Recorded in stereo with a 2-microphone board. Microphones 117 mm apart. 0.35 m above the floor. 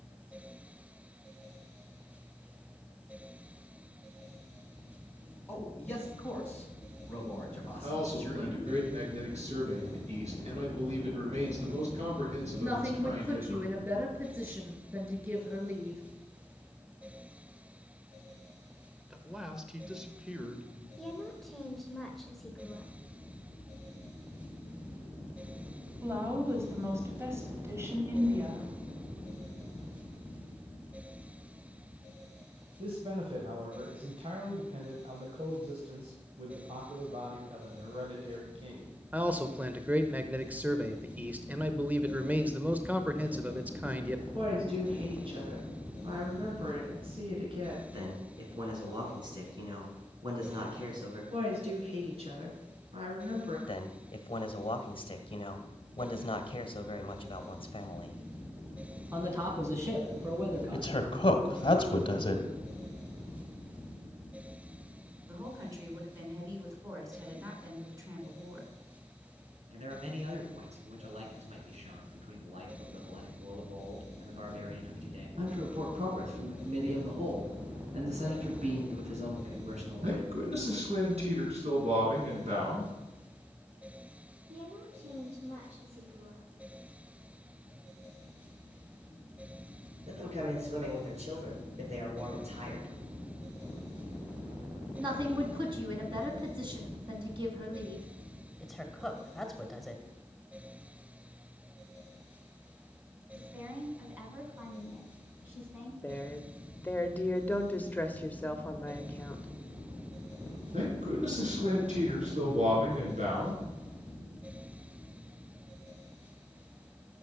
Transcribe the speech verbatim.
Oh, yes, of course, Rovar Gervasi. I also joined a Great Magnetic Survey of the East, and I believe it remains the most comprehensive. Nothing would put you in a better position than to give her leave. At last, he disappeared. He had not changed much as he grew up. Laul is the most festive dish in India. This benefit, however, is entirely dependent on the coexistence with the popular body of an hereditary king. I also planned a Great Magnetic Survey of the East, and I believe it remains the most comprehensive of its kind, yet... Boys do hate each other. I remember it. See it again. Then, if one has a walking stick, you know, one does not care, Silver. Boys do hate each other. I remember it. Then, if one has a walking stick, you know, one does not care so very much about one's family. On the top is a ship for a weathercock. It's her cook. That's what does it. The whole country would have been heavy with forest had it not been for the tramp of war. And there are many other points in which a likeness might be shown between the life of the black world of old and the barbarian of today. I'm to report progress from the committee of the whole, and the senator beamed with his own congressional. Thank goodness is Slim Teeter still bobbing and bowing. He had not changed much as he grew up. Let them come in swimming with their children if they are warm and tired. Nothing would put you in a better position than to give her leave. It's her cook. That's what does it. Despairing of ever finding it, she sank. There, there, dear, don't distress yourself on my account. Thank goodness is Slim Teeter still bobbing and bowing.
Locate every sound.
5.5 s a man speaking: 10° left (ahead or behind), 3 m
7.8 s a man speaking: 65° right (ahead or behind), 6 m
12.6 s a woman speaking: 20° right (ahead or behind), 5.5 m
19.1 s a man speaking: 5° right (ahead or behind), 1.3 m
21.0 s a woman speaking: centre (ahead or behind), 1.4 m
26.0 s a woman speaking: 20° right (ahead or behind), 2.0 m
32.8 s a man speaking: 50° right (ahead or behind), 2 m
39.1 s a man speaking: 15° right (ahead or behind), 0.8 m
44.3 s a woman speaking: 45° right (ahead or behind), 4 m
47.9 s a man speaking: 40° right (ahead or behind), 4 m
51.3 s a woman speaking: 55° right (ahead or behind), 5 m
53.7 s a man speaking: 45° left (ahead or behind), 1.5 m
59.1 s a man speaking: 25° right (ahead or behind), 2.5 m
60.7 s a woman speaking: 40° left (ahead or behind), 1.8 m
65.3 s a woman speaking: 30° right (ahead or behind), 3.5 m
69.7 s a man speaking: 65° right (ahead or behind), 4 m
75.4 s a man speaking: 70° right (ahead or behind), 4 m
80.0 s a man speaking: 60° right (ahead or behind), 3.5 m
84.5 s a woman speaking: 60° right (ahead or behind), 8 m
90.1 s a man speaking: 65° right (ahead or behind), 5.5 m
95.0 s a woman speaking: 40° right (ahead or behind), 3 m
98.6 s a woman speaking: centre (ahead or behind), 1.8 m
103.3 s a woman speaking: 15° right (ahead or behind), 3.5 m
106.0 s a woman speaking: 15° left (ahead or behind), 1.2 m
110.7 s a man speaking: 75° right (ahead or behind), 4.5 m